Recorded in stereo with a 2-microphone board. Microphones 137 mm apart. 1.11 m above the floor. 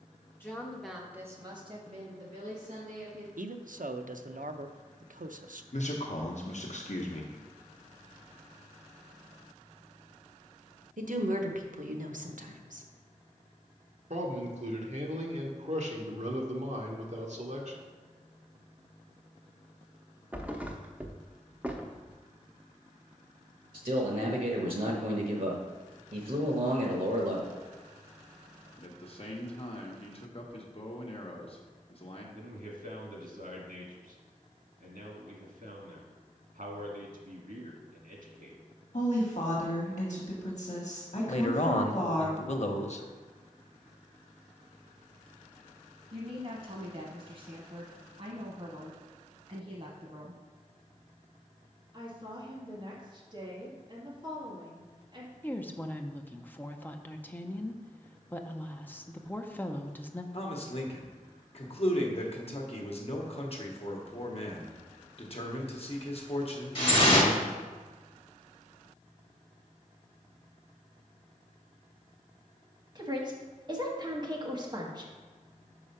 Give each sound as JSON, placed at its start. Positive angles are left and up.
{"t": 0.4, "sound": "a woman speaking", "side_deg": 15, "distance_m": 1.5}
{"t": 3.4, "sound": "a man speaking", "side_deg": -75, "distance_m": 0.5}
{"t": 5.7, "sound": "a man speaking", "side_deg": 60, "distance_m": 0.9}
{"t": 11.0, "sound": "a woman speaking", "side_deg": -70, "distance_m": 0.9}
{"t": 14.1, "sound": "a man speaking", "side_deg": -55, "distance_m": 1.1}
{"t": 20.3, "sound": "a thud", "side_deg": -10, "distance_m": 0.7}
{"t": 23.7, "sound": "a man speaking", "side_deg": -85, "distance_m": 0.9}
{"t": 28.8, "sound": "a man speaking", "side_deg": 45, "distance_m": 1.1}
{"t": 32.4, "sound": "a man speaking", "side_deg": -80, "distance_m": 1.9}
{"t": 38.9, "sound": "a woman speaking", "side_deg": 50, "distance_m": 1.5}
{"t": 41.3, "sound": "a man speaking", "side_deg": 55, "distance_m": 0.8}
{"t": 46.1, "sound": "a woman speaking", "side_deg": -45, "distance_m": 0.8}
{"t": 51.9, "sound": "a woman speaking", "side_deg": -35, "distance_m": 1.9}
{"t": 55.4, "sound": "a woman speaking", "side_deg": 15, "distance_m": 0.6}
{"t": 60.3, "sound": "a man speaking", "side_deg": 45, "distance_m": 1.2}
{"t": 66.8, "sound": "dripping", "side_deg": 40, "distance_m": 1.6}
{"t": 73.0, "sound": "a woman speaking", "side_deg": -30, "distance_m": 1.2}